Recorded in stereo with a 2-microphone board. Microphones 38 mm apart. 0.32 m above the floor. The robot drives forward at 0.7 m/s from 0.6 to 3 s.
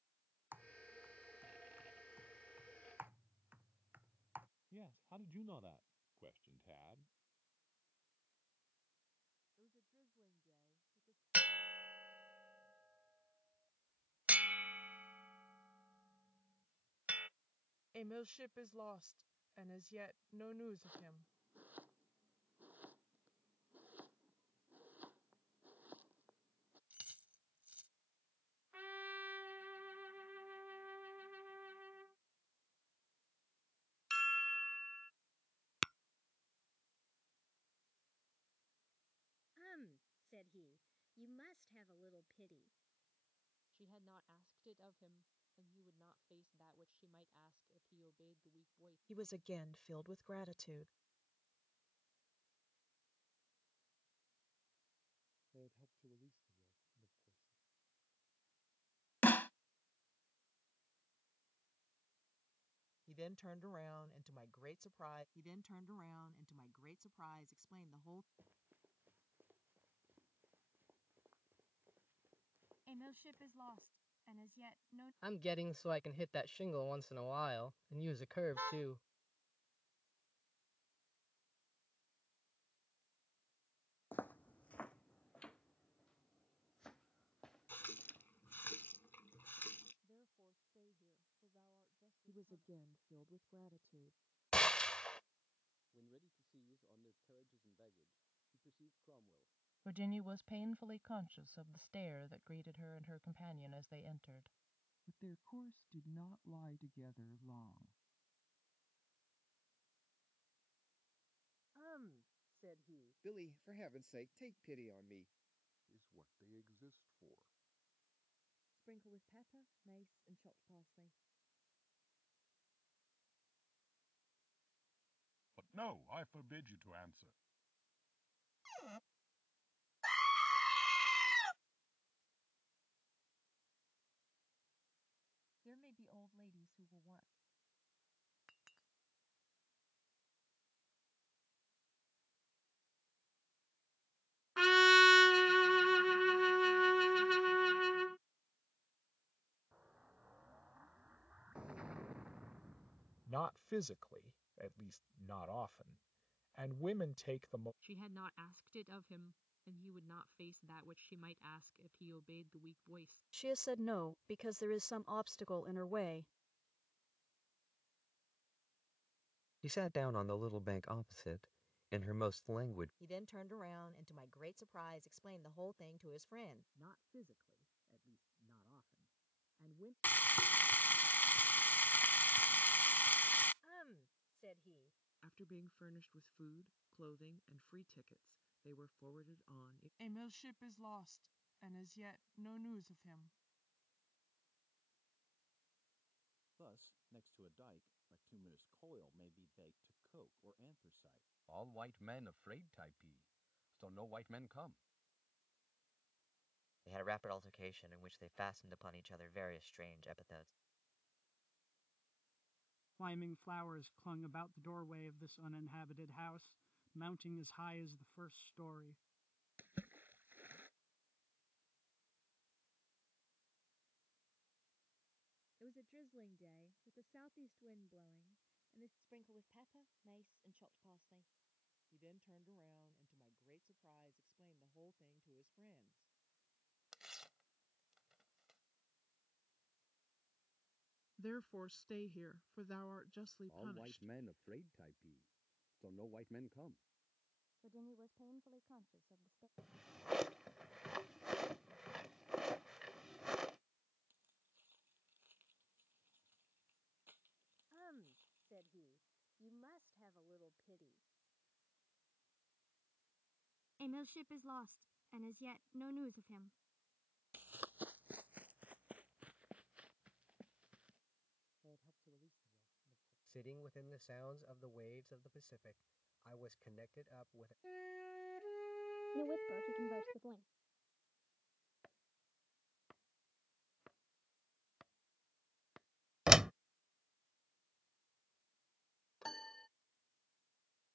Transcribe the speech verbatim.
Yes, how did you know that? Questioned Tad. It was a drizzling day with a Emil's ship is lost, and as yet no news of him. "Hum," said he, "you must have a little pity." She had not asked it of him, and he would not face that which she might ask if he obeyed the weak voice. He was again filled with gratitude. They had helped to release the wolf, and of course He then turned around, and to my great surprise, he then turned around, and to my great surprise, explained the whole. Emil's ship is lost, and as yet no. I'm getting so I can hit that shingle once in a while, and use a curve too. Therefore stay here, for thou art just. He was again filled with gratitude. When ready to seize on their carriages and baggage, he perceived Cromwell. Virginia was painfully conscious of the stare that greeted her and her companion as they entered. But their course did not lie together long. "Hum," said he. "Billy, for heaven's sake, take pity on me." "Is what they exist for." Sprinkle with pepper, mace, and chopped parsley. "But no, I forbid you to answer." "There may be old ladies who will want." Not physically, at least not often, and women take the most. She had not asked it of him, and he would not face that which she might ask if he obeyed the weak voice. She has said no, because there is some obstacle in her way. He sat down on the little bank opposite, in her most languid. He then turned around, and to my great surprise, explained the whole thing to his friend. Not physically, at least not often, and when. "Um," said he. After being furnished with food, clothing, and free tickets, they were forwarded on. Emil's ship is lost, and as yet no news of him. Thus, next to a dike, bituminous coil may be baked to coke or anthracite. All white men afraid Typee, so no white men come. They had a rapid altercation in which they fastened upon each other various strange epithets. Climbing flowers clung about the doorway of this uninhabited house, mounting as high as the first story. It was a drizzling day, with a southeast wind blowing, and a sprinkle with pepper, mace, and chopped parsley. He then turned around, and to my great surprise, explained the whole thing to his friends. Therefore stay here, for thou art justly punished. All white men afraid Typee, so no white men come. Virginia was painfully conscious of the state. "Hum," said he, "you must have a little pity." Emil's ship is lost, and as yet no news of him. They had helped to release the wolf, and of course. Sitting within the sounds of the waves of the Pacific, I was connected up with. In a whisper, he conversed with Link.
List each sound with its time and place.
0.5 s typing on a keyboard: 60° right (ahead or behind); by 4.5 s 50° right (ahead or behind)
4.7 s a man speaking: 60° right (ahead or behind)
9.6 s a woman speaking: 75° right (ahead or behind)
11.3 s a bell: 45° right (ahead or behind)
17.9 s a woman speaking: 30° right (ahead or behind)
20.8 s chopping: 55° right (ahead or behind)
26.9 s keys jangling: 45° right (ahead or behind)
28.7 s a trumpet: 50° right (ahead or behind)
34.1 s a chime: 10° left (ahead or behind)
35.8 s tapping: 10° left (ahead or behind)
39.6 s a woman speaking: 10° left (ahead or behind)
43.7 s a woman speaking: 35° right (ahead or behind)
49.1 s a woman speaking: 15° left (ahead or behind)
55.5 s a man speaking: 40° right (ahead or behind)
59.2 s a snare drum: 65° left (ahead or behind)
63.1 s a woman speaking: 15° left (ahead or behind)
65.3 s a woman speaking: 10° right (ahead or behind)
68.4 s running footsteps: 60° right (ahead or behind); by 73.9 s 70° right (ahead or behind)
72.9 s a woman speaking: 60° right (ahead or behind)
75.2 s a man speaking: 15° left (ahead or behind)
78.5 s a car horn: 75° right (ahead or behind)
84.1 s footsteps: 60° left (ahead or behind); by 88.2 s 15° left (ahead or behind)
87.7 s a running tap: 70° left (ahead or behind)
90.0 s a woman speaking: 80° right
92.3 s a woman speaking: 65° right (ahead or behind)
94.5 s a gunshot: 25° left (ahead or behind)
95.9 s a man speaking: 10° right (ahead or behind)
99.8 s a woman speaking: 50° right (ahead or behind)
105.1 s a woman speaking: 50° left (ahead or behind)
111.8 s a woman speaking: 65° right (ahead or behind)
113.2 s a man speaking: 15° right (ahead or behind)
115.9 s a man speaking: 80° right
118.8 s a woman speaking: 30° right (ahead or behind)
125.6 s a man speaking: 55° right (ahead or behind)
128.7 s a cupboard door: centre (ahead or behind)
130.0 s a scream: 10° left (ahead or behind)
135.7 s a woman speaking: 20° right (ahead or behind)
138.5 s a clink: 10° right (ahead or behind)
144.6 s a trumpet: 5° right (ahead or behind)
149.7 s an explosion: 30° right (ahead or behind)
153.3 s a man speaking: 5° right (ahead or behind)
157.8 s a woman speaking: 50° right (ahead or behind)
163.3 s a woman speaking: 15° right (ahead or behind)
169.6 s a man speaking: 15° left (ahead or behind)
173.0 s a woman speaking: 5° left (ahead or behind)
176.8 s a man speaking: 75° right (ahead or behind)
180.0 s frying: 60° left (ahead or behind)
183.6 s a woman speaking: 25° left (ahead or behind)
185.2 s a woman speaking: 30° left (ahead or behind)
190.0 s a woman speaking: 5° left (ahead or behind)
196.6 s a man speaking: 80° right
201.5 s a man speaking: 35° right (ahead or behind)
206.9 s a man speaking: 5° right (ahead or behind)
213.0 s a man speaking: 45° left (ahead or behind)
219.6 s a splash: 70° right (ahead or behind)
225.6 s a woman speaking: 10° right (ahead or behind)
229.0 s a woman speaking: 35° right (ahead or behind)
231.9 s a woman speaking: 35° right (ahead or behind)
236.9 s tearing paper: 15° right (ahead or behind)
241.2 s a woman speaking: 10° left (ahead or behind)
243.5 s a man speaking: centre (ahead or behind)
247.6 s a woman speaking: 60° right (ahead or behind)
249.6 s a drawer: 15° right (ahead or behind)
254.1 s keys jangling: 70° right (ahead or behind)
257.7 s a woman speaking: 65° right (ahead or behind)
263.8 s a woman speaking: 55° right (ahead or behind)
267.3 s running footsteps: 65° right (ahead or behind); by 271.0 s 30° right (ahead or behind)
271.6 s a man speaking: 55° right (ahead or behind)
273.3 s a man speaking: 30° left (ahead or behind)
277.6 s a flute: 10° left (ahead or behind)
279.1 s a woman speaking: 40° right (ahead or behind)
281.8 s chopping: centre (ahead or behind)
286.3 s a door slam: 20° right (ahead or behind)
289.2 s a piano: 15° left (ahead or behind)